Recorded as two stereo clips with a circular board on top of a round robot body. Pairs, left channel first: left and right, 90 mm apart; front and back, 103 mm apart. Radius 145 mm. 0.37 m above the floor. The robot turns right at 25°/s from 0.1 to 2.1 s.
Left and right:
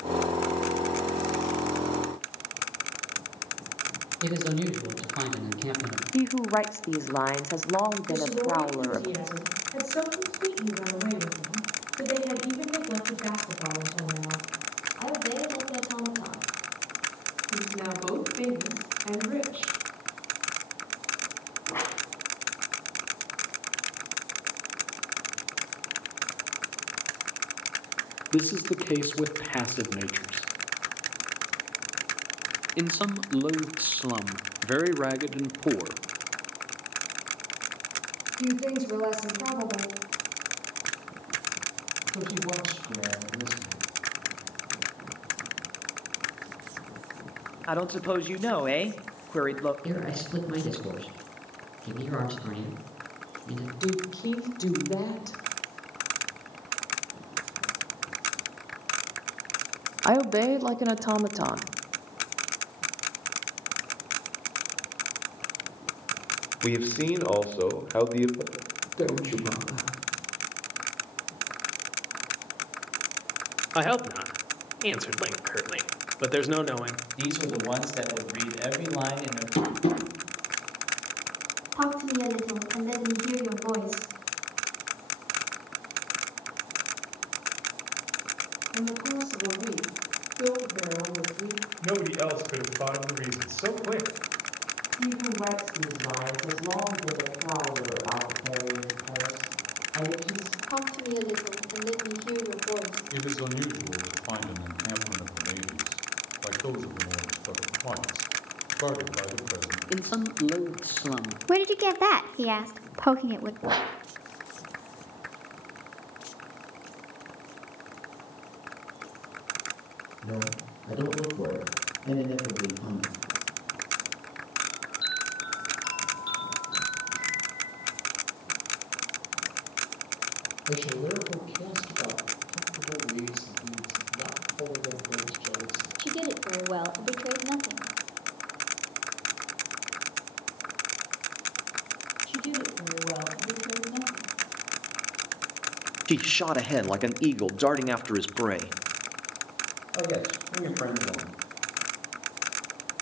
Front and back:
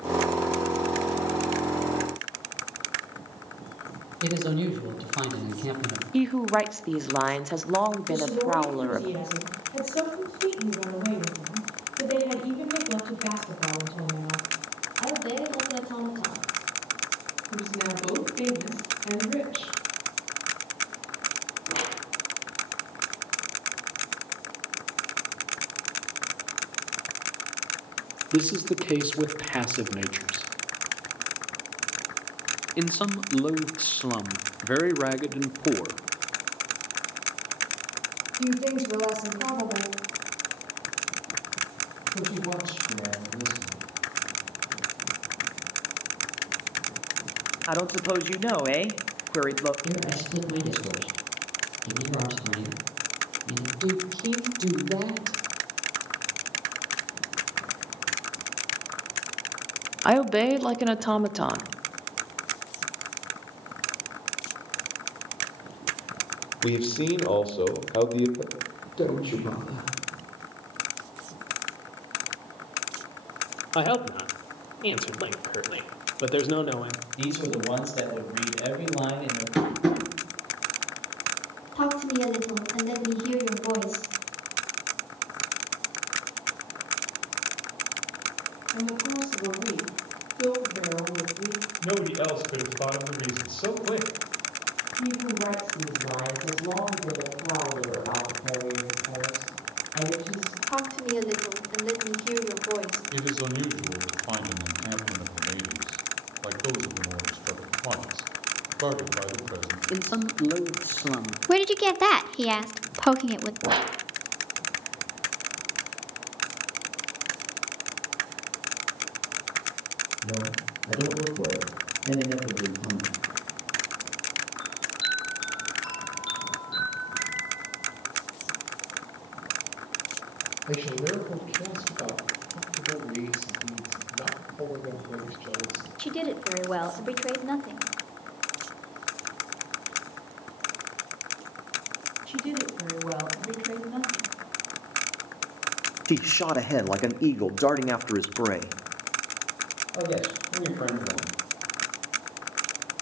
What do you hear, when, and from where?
4.2 s a man speaking: 130° right, 2.5 m
6.1 s a woman speaking: 100° left, 0.9 m
8.1 s a woman speaking: 30° left, 8 m
15.0 s a woman speaking: 45° left, 5.5 m
17.5 s a woman speaking: 20° right, 5 m
21.7 s a whoosh: 25° left, 4 m
28.3 s a man speaking: 125° left, 1.5 m
32.8 s a man speaking: 50° right, 0.8 m
38.4 s a woman speaking: 130° right, 3 m
42.1 s a man speaking: 50° right, 6 m
47.7 s a man speaking: 40° left, 0.9 m
49.8 s a man speaking: 10° left, 5.5 m
53.8 s a woman speaking: 135° left, 2.5 m
60.0 s a woman speaking: 95° right, 1.0 m
66.6 s a man speaking: 20° left, 1.6 m
68.4 s a man speaking: 35° left, 2 m
73.8 s a woman speaking: straight ahead, 1.2 m
77.2 s a man speaking: 5° right, 4 m
79.5 s tapping: 95° left, 5 m
81.8 s a woman speaking: 25° right, 5 m
88.7 s a woman speaking: 45° right, 8 m
91.8 s a man speaking: 30° right, 3.5 m
95.0 s a woman speaking: 5° right, 5.5 m
100.7 s a woman speaking: 80° left, 2.5 m
103.1 s a man speaking: 135° left, 2.5 m
109.9 s a man speaking: 45° left, 1.0 m
111.5 s a woman speaking: 80° right, 0.8 m
113.6 s a whoosh: 135° right, 1.9 m
120.2 s a man speaking: 45° left, 7 m
124.6 s a chime: 50° left, 5 m
130.7 s a man speaking: 70° left, 8.5 m
136.0 s a woman speaking: 80° right, 1.7 m
142.3 s a woman speaking: 100° left, 4.5 m
146.1 s a man speaking: 10° left, 0.9 m
149.9 s a man speaking: 35° left, 2.5 m